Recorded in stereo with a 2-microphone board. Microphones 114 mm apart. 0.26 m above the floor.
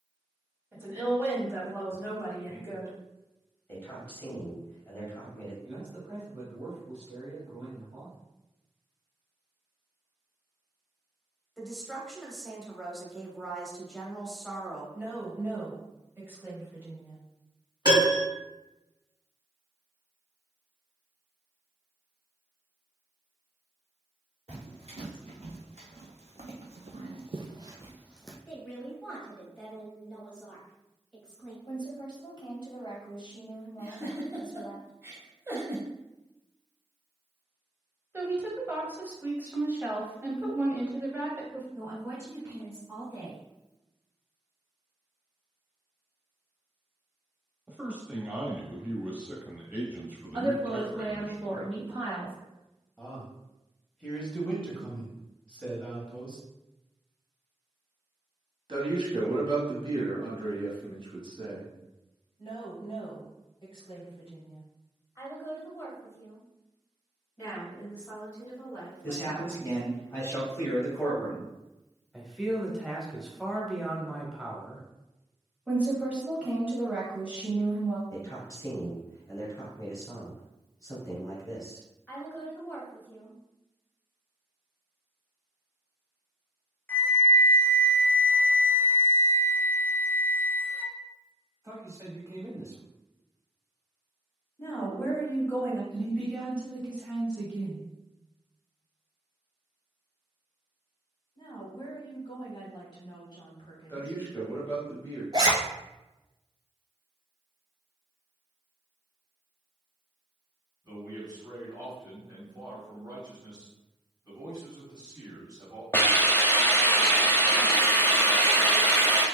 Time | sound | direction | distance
0.7 | a woman speaking | 20° right (ahead or behind) | 1.8 m
3.7 | a man speaking | 15° left (ahead or behind) | 1.7 m
5.6 | a man speaking | 35° right (ahead or behind) | 1.9 m
11.6 | a woman speaking | centre (ahead or behind) | 0.9 m
14.9 | a woman speaking | 15° right (ahead or behind) | 1.3 m
17.9 | a piano | 40° right (ahead or behind) | 2.0 m
24.5 | footsteps | 65° right (ahead or behind) | 1.9 m
28.5 | a woman speaking | 5° left (ahead or behind) | 1.5 m
31.7 | a woman speaking | 40° left (ahead or behind) | 1.2 m
33.8 | a giggle | 20° right (ahead or behind) | 1.1 m
38.1 | a woman speaking | 15° right (ahead or behind) | 1.0 m
41.8 | a woman speaking | 15° right (ahead or behind) | 1.3 m
47.7 | a man speaking | 15° right (ahead or behind) | 0.9 m
50.3 | a woman speaking | 50° right (ahead or behind) | 1.8 m
53.0 | a man speaking | 10° left (ahead or behind) | 1.1 m
58.7 | a man speaking | 50° right (ahead or behind) | 1.4 m
62.4 | a woman speaking | 45° left (ahead or behind) | 1.2 m
65.2 | a woman speaking | 25° left (ahead or behind) | 1.0 m
67.4 | a woman speaking | 30° left (ahead or behind) | 1.8 m
69.0 | a man speaking | 25° left (ahead or behind) | 1.1 m
72.1 | a man speaking | centre (ahead or behind) | 0.9 m
75.7 | a woman speaking | 10° right (ahead or behind) | 1.1 m
78.1 | a man speaking | 30° left (ahead or behind) | 1.4 m
82.1 | a woman speaking | 15° left (ahead or behind) | 1.2 m
86.9 | a flute | 15° left (ahead or behind) | 0.5 m
91.6 | a man speaking | 30° right (ahead or behind) | 1.5 m
94.6 | a woman speaking | 20° left (ahead or behind) | 1.3 m
95.9 | a woman speaking | 10° right (ahead or behind) | 1.2 m
101.4 | a woman speaking | 40° left (ahead or behind) | 1.7 m
103.9 | a man speaking | 20° left (ahead or behind) | 1.0 m
105.3 | a zipper | 35° right (ahead or behind) | 0.8 m
110.8 | a man speaking | 35° right (ahead or behind) | 1.9 m
115.9 | a hiss | 20° left (ahead or behind) | 0.6 m